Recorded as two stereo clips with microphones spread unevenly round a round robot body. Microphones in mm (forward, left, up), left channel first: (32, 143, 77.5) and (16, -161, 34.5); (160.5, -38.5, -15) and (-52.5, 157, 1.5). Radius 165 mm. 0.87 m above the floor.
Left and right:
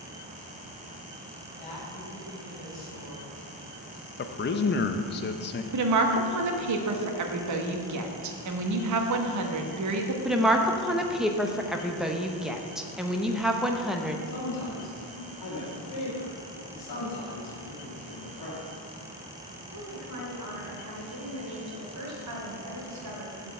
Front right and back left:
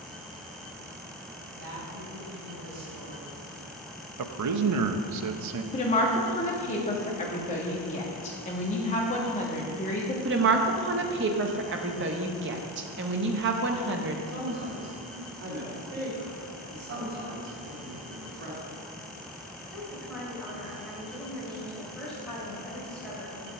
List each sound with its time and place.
1.6 s a woman speaking: 160° left, 4 m
4.2 s a man speaking: 145° left, 0.7 m
5.7 s a woman speaking: 110° right, 1.2 m
10.2 s a woman speaking: 175° right, 0.8 m
14.3 s a man speaking: 115° left, 2.5 m
19.7 s a woman speaking: 130° right, 3.5 m